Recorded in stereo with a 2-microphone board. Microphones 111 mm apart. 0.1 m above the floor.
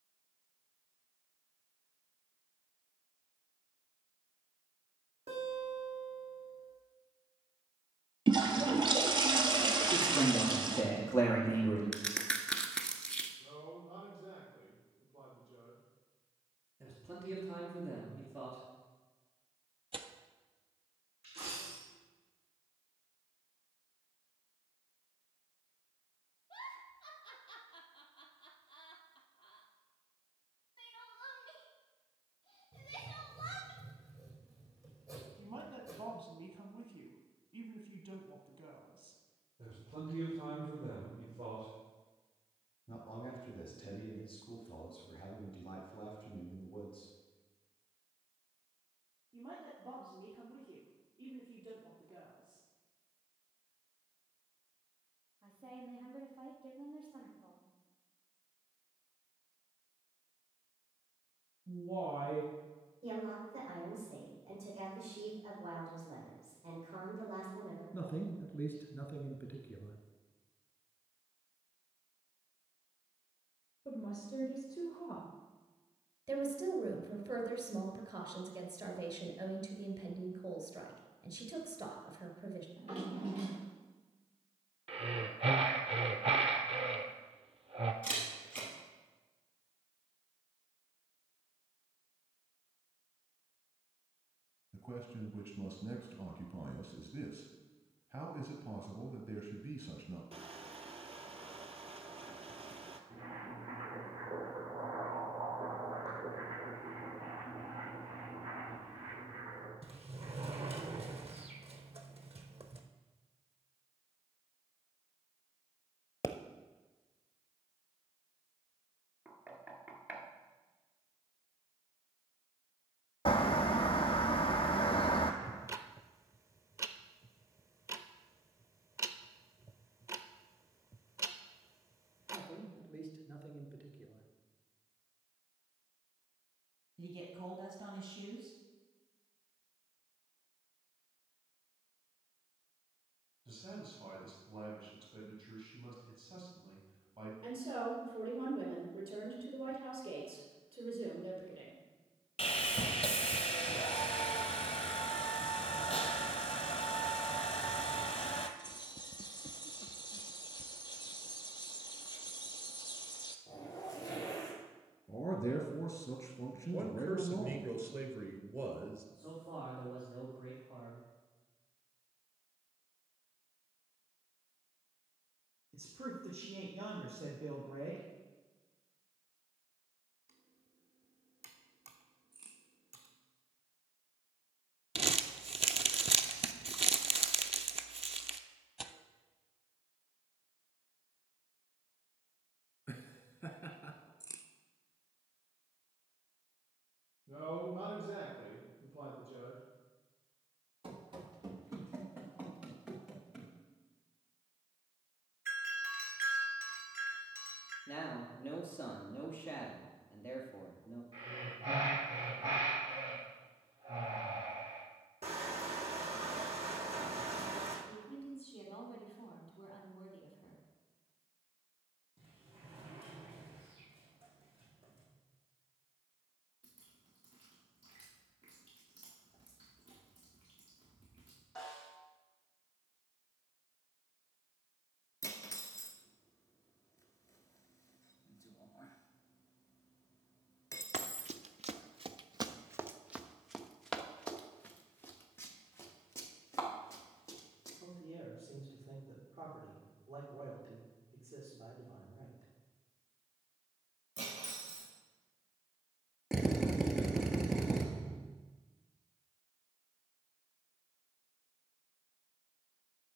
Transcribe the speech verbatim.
Brendan said, glaring angrily. No, not exactly, replied the judge. There's plenty of time for them, he thought. You might let Bobs and me come with you, even if you don't want the girls. There's plenty of time for them, he thought. Not long after this, Teddy and his schoolfellows were having a delightful afternoon in the woods. You might let Bobs and me come with you, even if you don't want the girls. I say, and they hunger to fight, give them their stomachful. Why? He unlocked the iron safe and took out the sheath of Wilder's letters and conned the last one over. Nothing, at least nothing in particular. But mustard is too hot. There was still room for further small precautions against starvation owing to the impending coal strike, and she took stock of her provisions. The question which must next occupy us is this: how is it possible that there should be such numbers? Nothing in particular. Did he get coal dust on his shoes? To satisfy this lavish expenditure, she must incessantly buy. And so the forty-one women returned to the White House gates to resume their picketing. Therefore, such functions. One curse of Negro slavery was. So far, there was no great harm. It's proof that she ain't yonder, said Bill Gregg. No, not exactly, replied the judge. Now, no sun, no shadow, and therefore no... The acquaintance she had already formed were unworthy of her. Pierre seems to think that property, like royalty, exists by divine right.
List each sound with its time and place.
5.3 s a guitar: 65° right (ahead or behind), 3 m
8.3 s a toilet flushing: 45° right (ahead or behind), 1.1 m
9.8 s a man speaking: 20° left (ahead or behind), 3 m
11.9 s a crack: 5° left (ahead or behind), 1.1 m
13.4 s a man speaking: 60° right (ahead or behind), 5 m
16.8 s a man speaking: 25° right (ahead or behind), 2.5 m
19.9 s tearing paper: 50° right (ahead or behind), 0.7 m
21.2 s a dropped coin: 60° right (ahead or behind), 4 m
26.5 s a giggle: 45° left (ahead or behind), 1.3 m
30.8 s crying: 45° left (ahead or behind), 3 m
32.7 s writing: 30° right (ahead or behind), 4 m
35.4 s a woman speaking: 50° right (ahead or behind), 2 m
39.6 s a man speaking: 70° right (ahead or behind), 5 m
42.9 s a man speaking: 45° left (ahead or behind), 3.5 m
49.3 s a woman speaking: 45° right (ahead or behind), 1.9 m
55.4 s a woman speaking: 45° right (ahead or behind), 3.5 m
61.7 s a woman speaking: 50° right (ahead or behind), 2 m
63.0 s a woman speaking: 75° right (ahead or behind), 5.5 m
67.9 s a man speaking: 15° left (ahead or behind), 1.6 m
73.8 s a woman speaking: 35° left (ahead or behind), 1.7 m
76.3 s a woman speaking: 35° right (ahead or behind), 1.9 m
82.8 s a drawer: 70° right (ahead or behind), 4.5 m
84.9 s breathing: 60° right (ahead or behind), 0.9 m
88.0 s a camera shutter: 10° left (ahead or behind), 3 m
94.7 s a man speaking: 35° right (ahead or behind), 1.4 m
100.3 s crushing: 60° right (ahead or behind), 0.9 m
103.1 s boiling: 70° right (ahead or behind), 4.5 m
109.8 s a sliding door: 65° right (ahead or behind), 1.1 m
116.2 s a pop: 30° left (ahead or behind), 0.6 m
119.2 s knocking: 15° right (ahead or behind), 1.4 m
123.2 s a bird: 55° left (ahead or behind), 0.9 m
125.4 s ticking: 25° right (ahead or behind), 0.5 m
132.3 s a man speaking: 15° right (ahead or behind), 1.8 m
137.0 s a man speaking: 45° right (ahead or behind), 2 m
143.4 s a man speaking: 60° right (ahead or behind), 3 m
147.4 s a woman speaking: 50° right (ahead or behind), 2.5 m
152.4 s sawing: 65° left (ahead or behind), 0.9 m
158.6 s a bird: 40° left (ahead or behind), 0.7 m
163.5 s a zipper: 30° left (ahead or behind), 2.5 m
165.1 s a man speaking: 30° left (ahead or behind), 1.8 m
166.7 s a man speaking: 25° right (ahead or behind), 1.4 m
169.1 s a man speaking: 50° right (ahead or behind), 4.5 m
175.7 s a man speaking: 65° right (ahead or behind), 5 m
180.3 s typing on a keyboard: 80° right, 1.3 m
182.3 s a crack: 45° right (ahead or behind), 1.7 m
184.9 s crumpling: 60° right (ahead or behind), 0.6 m
188.8 s tearing paper: 5° right (ahead or behind), 0.6 m
192.9 s laughter: 20° left (ahead or behind), 1.2 m
194.2 s a crack: 30° left (ahead or behind), 0.6 m
197.3 s a man speaking: 70° right (ahead or behind), 5.5 m
200.8 s running footsteps: 50° right (ahead or behind), 2.5 m; by 203.5 s centre (ahead or behind), 3.5 m
205.4 s a doorbell: 20° right (ahead or behind), 2.5 m
207.9 s a man speaking: 15° left (ahead or behind), 2 m
211.1 s breathing: 70° right (ahead or behind), 4.5 m
215.2 s crushing: 65° right (ahead or behind), 1.7 m
217.9 s a woman speaking: 65° left (ahead or behind), 3 m
222.2 s a sliding door: 55° right (ahead or behind), 4 m
226.6 s dripping: 70° right (ahead or behind), 4 m
231.6 s a snare drum: 5° left (ahead or behind), 3.5 m
235.2 s cutlery clinking: 30° left (ahead or behind), 0.8 m
240.9 s running footsteps: 85° right, 0.9 m; by 247.7 s 25° left (ahead or behind), 3 m
247.8 s a man speaking: 65° right (ahead or behind), 5 m
254.2 s cutlery clinking: 80° right, 4.5 m
256.3 s a drill: 5° right (ahead or behind), 1.2 m